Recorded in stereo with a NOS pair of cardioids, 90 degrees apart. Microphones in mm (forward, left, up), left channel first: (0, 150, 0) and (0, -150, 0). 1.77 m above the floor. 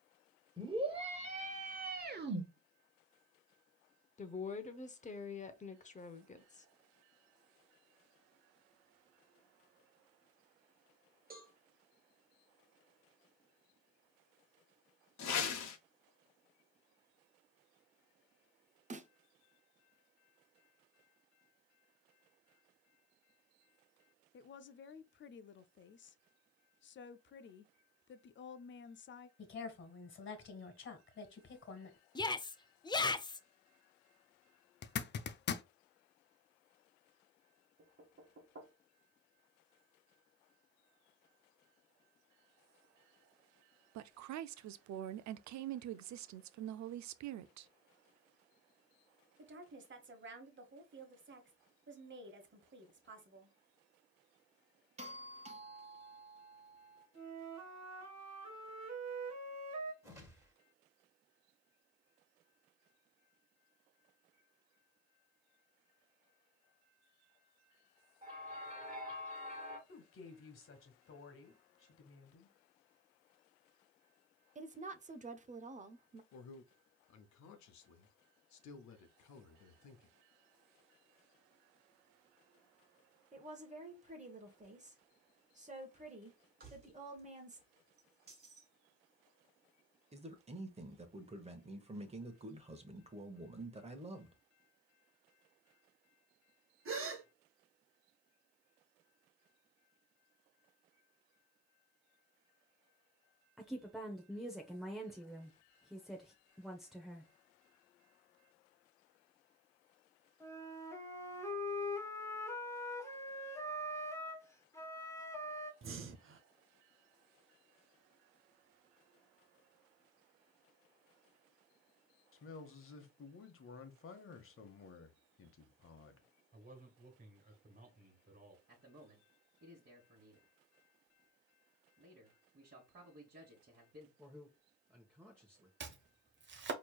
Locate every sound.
0.6 s a scream: 15° right, 1.9 m; by 2.4 s 40° right, 1.2 m
4.2 s a woman speaking: 25° left, 0.8 m
11.3 s a cowbell: 30° right, 1.3 m
15.2 s a whoosh: 65° left, 1.1 m
18.9 s a snare drum: 25° right, 0.6 m
24.3 s a woman speaking: 40° left, 0.5 m
29.4 s a woman speaking: 40° left, 2.0 m
32.1 s a shout: 15° left, 0.5 m
34.8 s a zipper: 40° left, 0.5 m
37.8 s knocking: 40° right, 1.4 m
44.0 s a woman speaking: 70° right, 0.5 m
49.4 s a woman speaking: 40° right, 1.4 m
55.0 s a doorbell: 20° right, 1.3 m
57.1 s a flute: 65° right, 1.4 m
60.0 s a whoosh: 10° right, 1.8 m
68.2 s a bell: 25° right, 1.9 m
69.9 s a woman speaking: 45° left, 1.9 m
74.5 s a woman speaking: 25° right, 0.6 m
76.3 s a man speaking: 70° left, 0.8 m
83.3 s a woman speaking: 25° right, 1.2 m
86.6 s keys jangling: 35° right, 2 m
90.1 s a man speaking: 20° right, 1.2 m
96.8 s a gasp: 45° right, 1.2 m
103.6 s a woman speaking: straight ahead, 0.8 m
110.4 s a flute: 10° left, 1.6 m
115.8 s breathing: 45° right, 0.7 m
122.3 s a man speaking: 45° left, 1.2 m
126.5 s a man speaking: 30° right, 2.0 m
128.7 s a man speaking: 35° right, 1.5 m
134.2 s a man speaking: 5° right, 1.2 m
135.8 s chopping: 40° right, 0.8 m